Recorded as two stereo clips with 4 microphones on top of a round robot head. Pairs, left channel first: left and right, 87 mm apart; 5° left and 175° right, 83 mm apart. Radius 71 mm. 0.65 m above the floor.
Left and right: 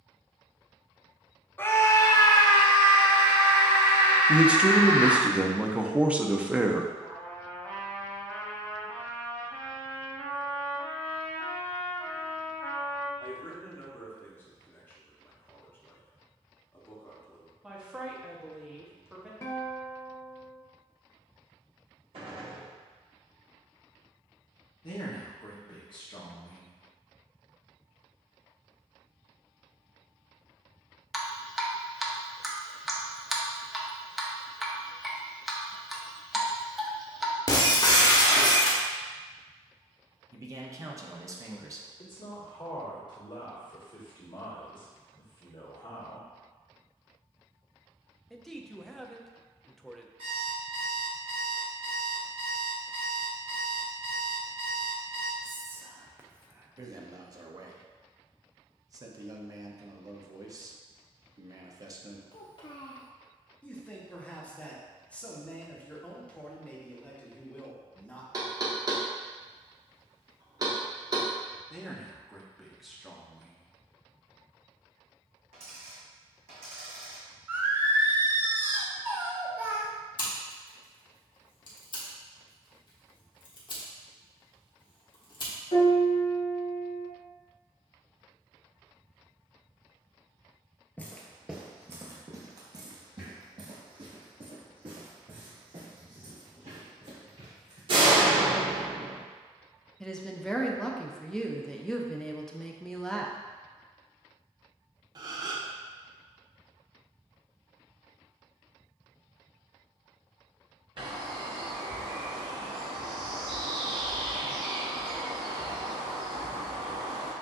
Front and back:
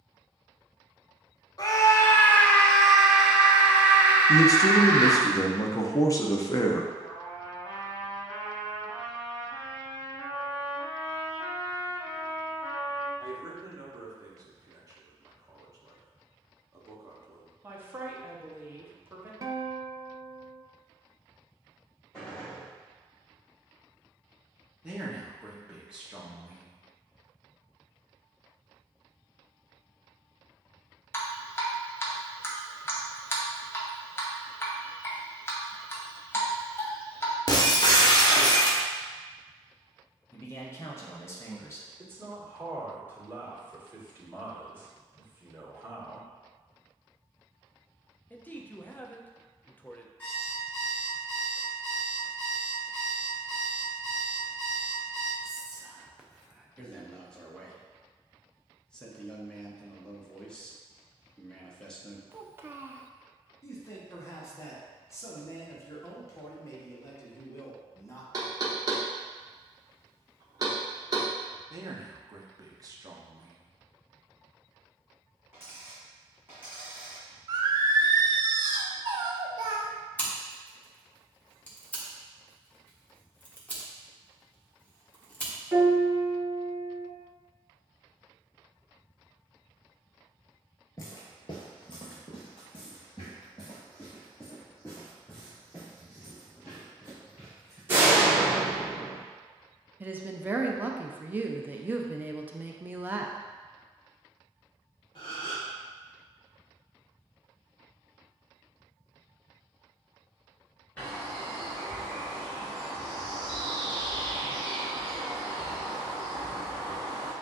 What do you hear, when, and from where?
1.6 s a scream: 30° left, 0.9 m; by 5.2 s 125° left, 2 m
4.3 s a man speaking: 20° right, 0.6 m
7.0 s a trumpet: 25° left, 1.4 m
13.2 s a man speaking: 155° left, 1.0 m
17.6 s a woman speaking: 160° right, 0.9 m
19.4 s a guitar: 145° left, 0.6 m
22.1 s a gunshot: 80° right, 1.8 m
24.8 s a man speaking: 105° left, 1.0 m
31.1 s dripping: 5° right, 0.9 m
37.5 s breaking glass: 45° left, 0.8 m
40.3 s a man speaking: 45° right, 0.8 m
42.0 s a man speaking: 120° left, 2.0 m
48.3 s a man speaking: 10° left, 0.5 m
50.2 s an alarm clock: 70° right, 1.9 m
55.4 s whispering: 105° right, 0.6 m
56.8 s a man speaking: 75° right, 0.8 m
62.3 s a child speaking: 120° left, 0.7 m
63.6 s a man speaking: 25° left, 1.2 m
68.3 s knocking: 135° right, 0.8 m
71.7 s a man speaking: 175° right, 0.8 m
75.5 s a dropped coin: 100° right, 1.8 m
77.5 s singing: 160° right, 0.6 m
80.2 s scissors: 75° left, 1.5 m
85.7 s a piano: 110° left, 1.5 m
91.0 s footsteps: 25° left, 0.7 m; by 97.8 s 70° right, 4 m
97.9 s a door slam: 110° right, 1.1 m
100.0 s a woman speaking: 165° left, 0.5 m
105.2 s a gasp: 45° right, 0.7 m
111.0 s a bird: 70° right, 1.6 m